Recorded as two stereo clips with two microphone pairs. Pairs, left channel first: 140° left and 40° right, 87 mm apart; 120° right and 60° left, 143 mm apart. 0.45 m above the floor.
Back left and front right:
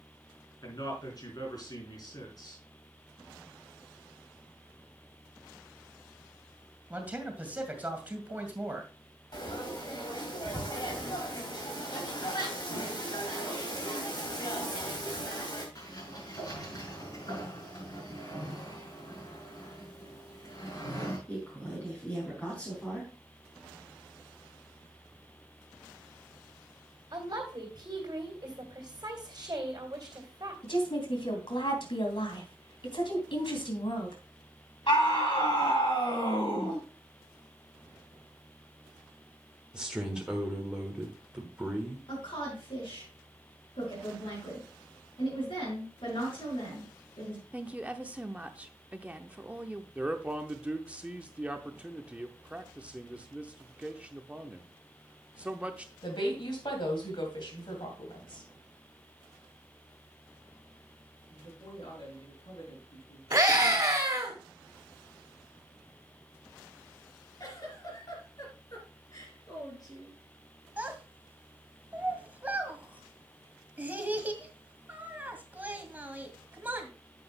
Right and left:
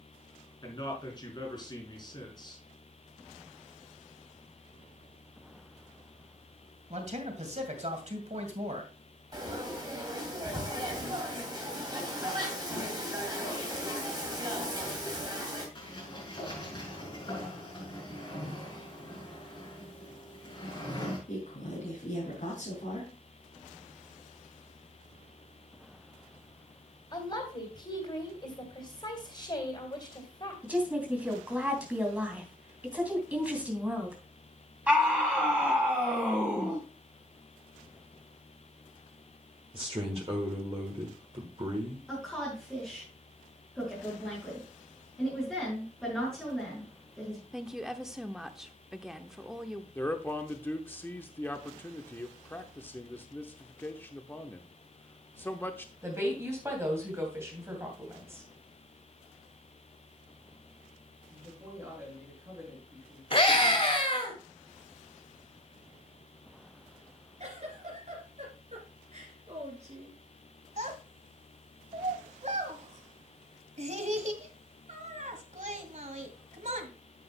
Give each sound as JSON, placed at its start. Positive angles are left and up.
{"t": 0.6, "sound": "a man speaking", "azimuth_deg": 180, "distance_m": 4.0}
{"t": 6.9, "sound": "a man speaking", "azimuth_deg": 30, "distance_m": 2.5}
{"t": 9.3, "sound": "frying", "azimuth_deg": 115, "distance_m": 3.5}
{"t": 15.8, "sound": "a sliding door", "azimuth_deg": -175, "distance_m": 6.0}
{"t": 21.3, "sound": "a woman speaking", "azimuth_deg": -150, "distance_m": 4.5}
{"t": 27.1, "sound": "a woman speaking", "azimuth_deg": -75, "distance_m": 2.5}
{"t": 30.6, "sound": "a woman speaking", "azimuth_deg": 140, "distance_m": 3.0}
{"t": 34.9, "sound": "a scream", "azimuth_deg": 140, "distance_m": 3.5}
{"t": 39.7, "sound": "a man speaking", "azimuth_deg": 35, "distance_m": 1.4}
{"t": 42.1, "sound": "a woman speaking", "azimuth_deg": 155, "distance_m": 5.0}
{"t": 47.5, "sound": "a woman speaking", "azimuth_deg": -20, "distance_m": 0.7}
{"t": 50.0, "sound": "a man speaking", "azimuth_deg": -75, "distance_m": 0.7}
{"t": 56.0, "sound": "a woman speaking", "azimuth_deg": 130, "distance_m": 2.5}
{"t": 61.3, "sound": "a woman speaking", "azimuth_deg": 130, "distance_m": 5.5}
{"t": 63.3, "sound": "a scream", "azimuth_deg": -80, "distance_m": 2.5}
{"t": 67.4, "sound": "a giggle", "azimuth_deg": 95, "distance_m": 2.5}
{"t": 70.8, "sound": "a child speaking", "azimuth_deg": 30, "distance_m": 1.6}